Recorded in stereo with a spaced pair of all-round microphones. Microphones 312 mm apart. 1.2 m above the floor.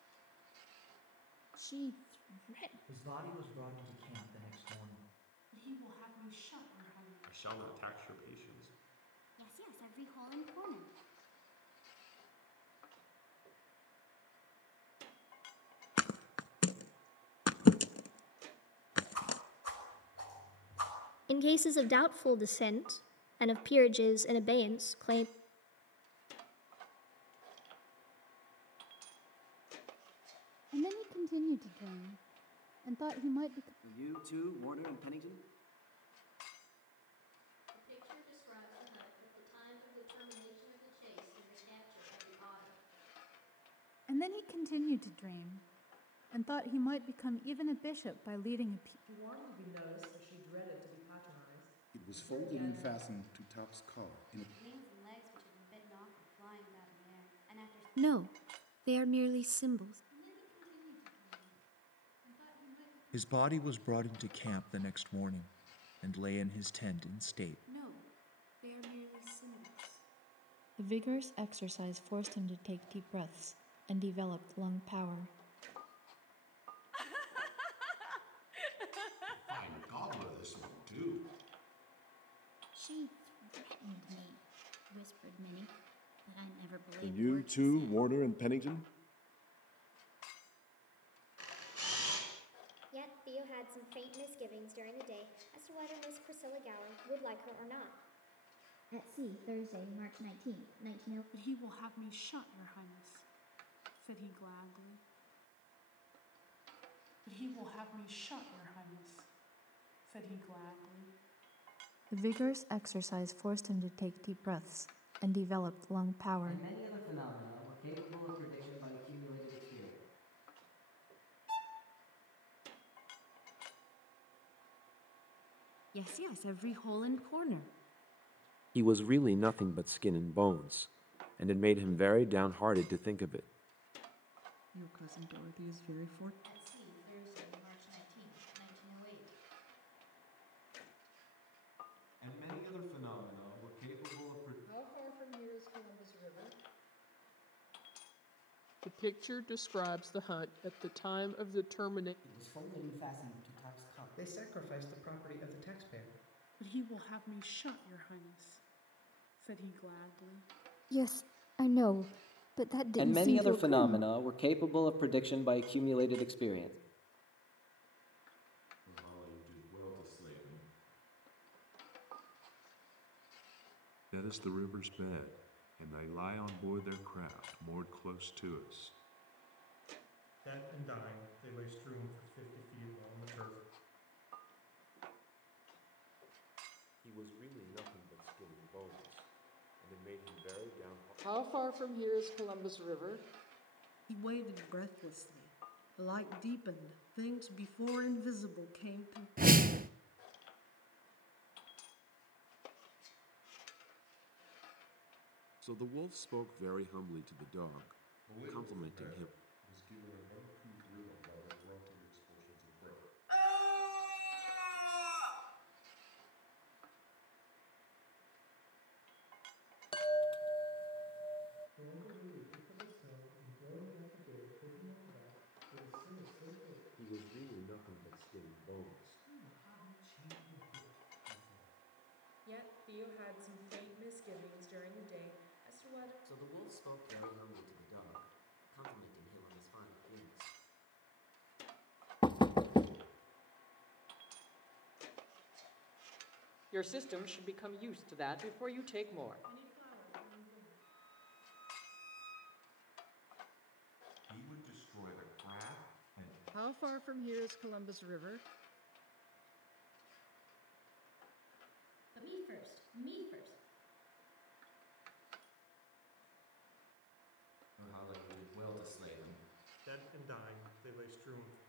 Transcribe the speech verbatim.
She threatened. His body was brought into camp the next morning. He will have you shut your home. I shall not tax your patience. Yes, yes, every hall and corner. In cases of doubtful descent and of peerages in abeyance, claim. And then he continued to dream, and thought he might become. You too, Warner and Pennington? The picture describes the hunt at the time of the termination of the chase and the capture of the otter. And then he continued to dream, and thought he might become even a bishop by leading a people. Warner would be noticed as she dreaded to be patronized. It was folded and fastened to Top's collar. In a wings and legs which had been bitten off were flying about in the air, and after. No, they are merely symbols. His body was brought into camp the next morning, and lay in his tent in state. No, they are merely symbols. The vigorous exercise forced him to take deep breaths, and developed lung power. Fine gobbler this will do. She threatened me, whispered Minnie, but I never believed. And you too, Warner and Pennington? Yet Theo had some faint misgivings during the day as to whether Miss Priscilla Gower would like her or not. At sea, Thursday, March nineteenth, nineteen oh. He will have me shut, Your Highness, said he gladly. But he will have me shut, Your Highness, said he gladly. The vigorous exercise forced him to take deep breaths, and developed lung power. And many other phenomena were capable of prediction by accumulated experience. Yes, yes, every hole and corner. He was really nothing but skin and bones, and it made him very downhearted to think of it. Your cousin Dorothy is very fortunate. At sea, Thursday, March nineteenth, nineteen oh eight. And many other phenomena were capable of... How far from here is Columbus River? The picture describes the hunt at the time of the termination. It was folded and fastened to Top's collar. They sacrificed the property of the taxpayer. But he will have me shut, Your Highness, said he gladly. Yes, I know, but that didn't. And many other phenomena were capable of prediction by accumulated experience. Oh, you did well to slay him. That is the river's bed, and they lie on board their craft, moored close to us. Dead and dying, they lay strewn for fifty feet along the curve. He was really nothing but skin and bones, and it made him very downhearted. How far from here is Columbus River? He waited breathlessly. The light deepened. Things before invisible came to... So the wolf spoke very humbly to the dog, complimenting him. Was given a one-two drill about interrupting expulsions of breath. He was really nothing but skin and bones. Yet Theo had some faint misgivings during the day as to whether. So the wolf spoke very humbly to the dog, complimenting him on his fine appearance. Your system should become used to that before you take more. He would destroy the craft and... How far from here is Columbus River? But me first. Me first. Oh, how they did well to slay them. Dead and dying, they lay strewn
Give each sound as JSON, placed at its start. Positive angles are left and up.
{"t": 1.6, "sound": "a woman speaking", "side_deg": 10, "distance_m": 2.5}
{"t": 2.9, "sound": "a man speaking", "side_deg": -40, "distance_m": 6.0}
{"t": 5.5, "sound": "a woman speaking", "side_deg": -65, "distance_m": 8.0}
{"t": 7.3, "sound": "a man speaking", "side_deg": 60, "distance_m": 6.0}
{"t": 9.4, "sound": "a woman speaking", "side_deg": 75, "distance_m": 3.5}
{"t": 16.0, "sound": "a thud", "side_deg": 50, "distance_m": 0.7}
{"t": 19.1, "sound": "a whoosh", "side_deg": 50, "distance_m": 6.0}
{"t": 21.3, "sound": "a woman speaking", "side_deg": 35, "distance_m": 0.8}
{"t": 30.7, "sound": "a woman speaking", "side_deg": -10, "distance_m": 0.6}
{"t": 33.8, "sound": "a man speaking", "side_deg": 70, "distance_m": 2.5}
{"t": 37.7, "sound": "a woman speaking", "side_deg": -70, "distance_m": 6.0}
{"t": 44.1, "sound": "a woman speaking", "side_deg": 10, "distance_m": 1.5}
{"t": 49.1, "sound": "a woman speaking", "side_deg": -50, "distance_m": 5.0}
{"t": 51.9, "sound": "a man speaking", "side_deg": 35, "distance_m": 3.0}
{"t": 54.6, "sound": "a woman speaking", "side_deg": 0, "distance_m": 10.0}
{"t": 58.0, "sound": "a woman speaking", "side_deg": -50, "distance_m": 0.6}
{"t": 60.1, "sound": "a woman speaking", "side_deg": -45, "distance_m": 9.0}
{"t": 63.1, "sound": "a man speaking", "side_deg": 40, "distance_m": 0.8}
{"t": 67.7, "sound": "a woman speaking", "side_deg": -60, "distance_m": 3.5}
{"t": 70.8, "sound": "a woman speaking", "side_deg": -20, "distance_m": 1.5}
{"t": 76.9, "sound": "laughter", "side_deg": 0, "distance_m": 3.5}
{"t": 79.3, "sound": "a man speaking", "side_deg": -75, "distance_m": 9.5}
{"t": 82.8, "sound": "a woman speaking", "side_deg": -45, "distance_m": 2.0}
{"t": 87.0, "sound": "a man speaking", "side_deg": 25, "distance_m": 1.1}
{"t": 91.4, "sound": "a camera shutter", "side_deg": -50, "distance_m": 7.0}
{"t": 92.9, "sound": "a woman speaking", "side_deg": -25, "distance_m": 4.5}
{"t": 98.9, "sound": "a woman speaking", "side_deg": -30, "distance_m": 2.5}
{"t": 101.3, "sound": "a woman speaking", "side_deg": 60, "distance_m": 2.5}
{"t": 107.3, "sound": "a woman speaking", "side_deg": 0, "distance_m": 8.5}
{"t": 112.1, "sound": "a woman speaking", "side_deg": -10, "distance_m": 1.1}
{"t": 116.5, "sound": "a man speaking", "side_deg": 90, "distance_m": 7.5}
{"t": 121.5, "sound": "a violin", "side_deg": -15, "distance_m": 3.0}
{"t": 125.9, "sound": "a woman speaking", "side_deg": 55, "distance_m": 1.4}
{"t": 128.8, "sound": "a man speaking", "side_deg": -5, "distance_m": 0.5}
{"t": 134.7, "sound": "a woman speaking", "side_deg": -55, "distance_m": 1.5}
{"t": 136.4, "sound": "a woman speaking", "side_deg": -85, "distance_m": 7.5}
{"t": 142.2, "sound": "a man speaking", "side_deg": 90, "distance_m": 9.5}
{"t": 144.7, "sound": "a woman speaking", "side_deg": 30, "distance_m": 7.0}
{"t": 148.8, "sound": "a woman speaking", "side_deg": 15, "distance_m": 0.9}
{"t": 152.2, "sound": "a man speaking", "side_deg": 15, "distance_m": 9.5}
{"t": 154.2, "sound": "a man speaking", "side_deg": 35, "distance_m": 6.5}
{"t": 156.6, "sound": "a woman speaking", "side_deg": 35, "distance_m": 2.5}
{"t": 160.9, "sound": "a woman speaking", "side_deg": 10, "distance_m": 0.8}
{"t": 163.0, "sound": "a man speaking", "side_deg": 15, "distance_m": 2.0}
{"t": 168.9, "sound": "a man speaking", "side_deg": 55, "distance_m": 7.5}
{"t": 174.1, "sound": "a man speaking", "side_deg": -70, "distance_m": 1.6}
{"t": 180.4, "sound": "a man speaking", "side_deg": 45, "distance_m": 6.0}
{"t": 187.0, "sound": "a man speaking", "side_deg": -5, "distance_m": 5.0}
{"t": 191.2, "sound": "a woman speaking", "side_deg": -15, "distance_m": 3.0}
{"t": 194.1, "sound": "a woman speaking", "side_deg": 55, "distance_m": 2.5}
{"t": 199.4, "sound": "a whoosh", "side_deg": -25, "distance_m": 0.8}
{"t": 205.6, "sound": "a man speaking", "side_deg": -60, "distance_m": 0.8}
{"t": 208.3, "sound": "a man speaking", "side_deg": -35, "distance_m": 8.5}
{"t": 213.3, "sound": "a scream", "side_deg": 60, "distance_m": 7.5}
{"t": 219.9, "sound": "a chime", "side_deg": 15, "distance_m": 1.1}
{"t": 221.8, "sound": "a man speaking", "side_deg": -40, "distance_m": 8.0}
{"t": 227.0, "sound": "a man speaking", "side_deg": 40, "distance_m": 4.0}
{"t": 229.3, "sound": "a man speaking", "side_deg": 65, "distance_m": 10.0}
{"t": 232.5, "sound": "a woman speaking", "side_deg": -35, "distance_m": 6.0}
{"t": 236.2, "sound": "a man speaking", "side_deg": 85, "distance_m": 5.5}
{"t": 242.2, "sound": "knocking", "side_deg": 15, "distance_m": 1.0}
{"t": 246.7, "sound": "a woman speaking", "side_deg": -5, "distance_m": 3.0}
{"t": 249.5, "sound": "a woman speaking", "side_deg": -40, "distance_m": 7.5}
{"t": 250.8, "sound": "a violin", "side_deg": -55, "distance_m": 9.0}
{"t": 254.3, "sound": "a man speaking", "side_deg": 75, "distance_m": 5.5}
{"t": 256.5, "sound": "a woman speaking", "side_deg": -40, "distance_m": 0.7}
{"t": 262.1, "sound": "a woman speaking", "side_deg": -35, "distance_m": 7.5}
{"t": 267.8, "sound": "a man speaking", "side_deg": -65, "distance_m": 6.5}
{"t": 269.9, "sound": "a man speaking", "side_deg": -50, "distance_m": 5.5}